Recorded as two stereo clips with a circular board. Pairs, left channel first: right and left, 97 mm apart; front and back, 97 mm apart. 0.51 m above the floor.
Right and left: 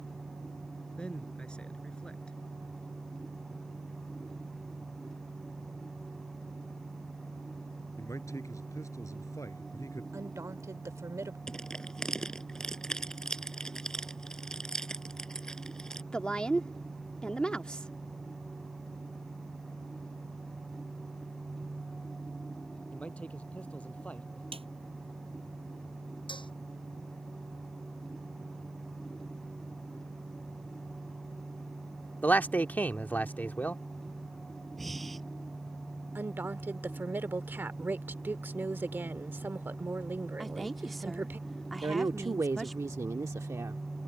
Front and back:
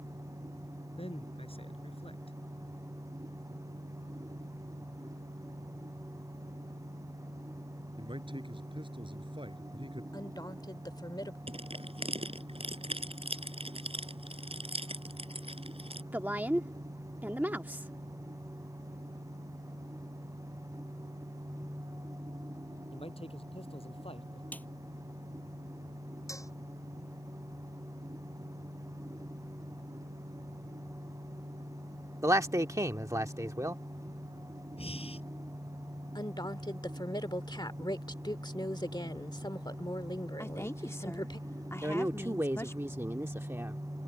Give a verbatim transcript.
Then I said, reflect. He might take his pistols and fight, but he could... Undaunted, the formidable... The lion and the mouse. He might take his pistols and fight. The last day came, as last days will. Undaunted, the formidable cat raked Duke's nose again, somewhat more lingeringly. I thank you, sir. I there are no two ways of reasoning in this affair.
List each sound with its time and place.
1.0 s a man speaking: 10° right
8.0 s a man speaking: 150° right
10.1 s a woman speaking: 35° left
11.5 s crushing: 175° right
16.1 s a woman speaking: 150° right
22.9 s a man speaking: 15° right
24.5 s a snare drum: 75° left
26.3 s dishes clattering: 55° right
32.2 s a man speaking: 150° right
34.8 s breathing: straight ahead
36.1 s a woman speaking: 25° left
40.4 s a woman speaking: 5° right
41.8 s a woman speaking: 130° left